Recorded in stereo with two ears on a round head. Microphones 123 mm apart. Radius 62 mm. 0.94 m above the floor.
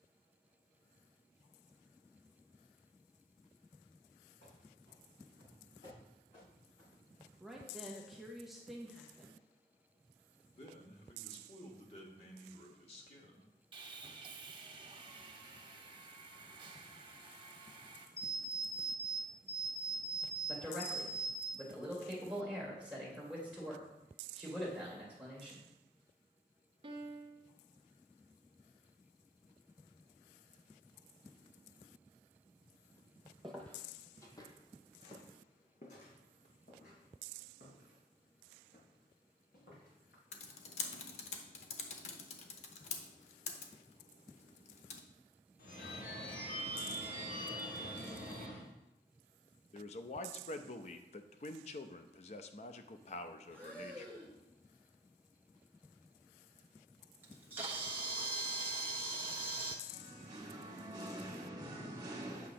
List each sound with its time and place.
4.4 s running footsteps: 70° left (ahead or behind), 3 m; by 7.3 s 20° left (ahead or behind), 4.5 m
7.4 s a woman speaking: centre (ahead or behind), 0.8 m
10.5 s a man speaking: 45° left (ahead or behind), 1.6 m
13.7 s sawing: 35° right (ahead or behind), 0.8 m
18.2 s an alarm clock: 35° left (ahead or behind), 1.4 m
20.5 s a man speaking: 10° left (ahead or behind), 2.5 m
26.8 s a piano: 40° right (ahead or behind), 0.8 m
33.4 s footsteps: centre (ahead or behind), 1.3 m; by 40.2 s 80° left, 5 m
40.3 s typing on a keyboard: 55° left (ahead or behind), 0.8 m
45.6 s a phone ringing: 75° left (ahead or behind), 1.2 m
49.7 s a man speaking: 50° left (ahead or behind), 0.6 m
53.5 s breathing: 10° left (ahead or behind), 1.9 m
57.2 s a camera shutter: 15° right (ahead or behind), 1.1 m
59.9 s singing: 30° right (ahead or behind), 1.4 m